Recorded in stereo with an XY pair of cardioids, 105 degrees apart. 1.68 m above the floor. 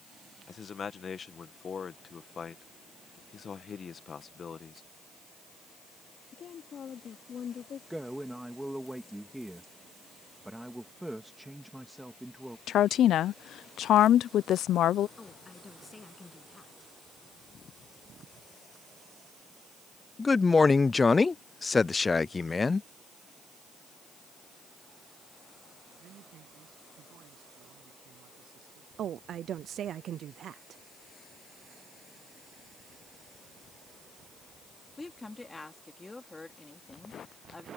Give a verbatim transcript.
As his imagination went forward to a fight, he saw hideous possibilities. Grandfather, wonderful. Go, and I will await you here. But I will first change myself into a... Troutina, charmed with this marvel... Oh, I don't say I can do that. Good morning, Johnny, said the Shaggy Man. Oh, I don't say I can do that. We've come to ask if you have heard anything of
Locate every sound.
0.5 s a man speaking: 40° left
6.3 s a woman speaking: 50° left
7.9 s a man speaking: 5° right
12.7 s a woman speaking: 70° left
15.2 s a woman speaking: 25° left
20.2 s a man speaking: 25° left
26.0 s a man speaking: 70° right
29.0 s a woman speaking: 60° right
35.0 s a woman speaking: 20° left